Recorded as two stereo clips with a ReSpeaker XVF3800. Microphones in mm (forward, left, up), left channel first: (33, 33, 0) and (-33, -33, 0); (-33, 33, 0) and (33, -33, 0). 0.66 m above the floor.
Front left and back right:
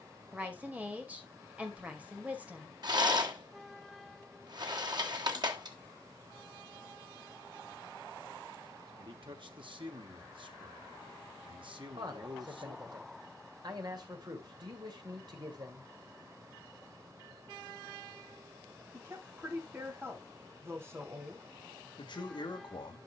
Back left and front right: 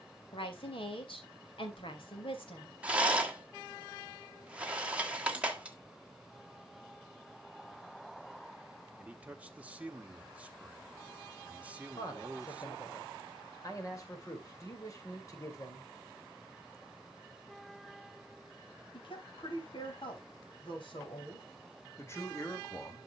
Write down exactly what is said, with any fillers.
rising age, and thrice in wisdom. And he touched the ceiling with his foot, and the ceiling Father, rose. Said Benedetto, I have asked for proof. Do you wish me to give them? He kept pretty fair health, though so old. The true Iroquois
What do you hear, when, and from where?
0.3 s a woman speaking: 150° left, 2.5 m
2.8 s a rattle: 120° right, 1.5 m
9.0 s a man speaking: 120° right, 1.3 m
12.0 s a man speaking: 170° right, 2.5 m
18.9 s a woman speaking: 160° left, 3.5 m
22.0 s a man speaking: 75° left, 2 m